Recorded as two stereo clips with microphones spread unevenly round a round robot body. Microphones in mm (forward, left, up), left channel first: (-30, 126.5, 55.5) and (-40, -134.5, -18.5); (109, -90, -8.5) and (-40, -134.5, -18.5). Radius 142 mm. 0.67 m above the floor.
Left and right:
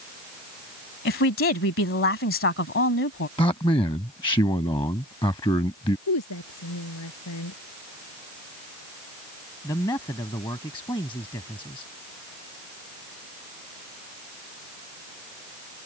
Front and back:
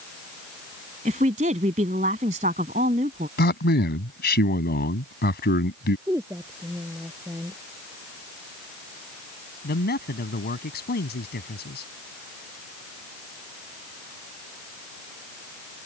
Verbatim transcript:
If we did, we'd be the laughingstock of all Newport. That man, she went on, after an... Who is that singing, my friend? The method of the work explains these differences.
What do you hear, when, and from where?
1.1 s a woman speaking: 130° left
3.4 s a man speaking: 10° left
6.1 s a woman speaking: 115° left
9.6 s a man speaking: 10° left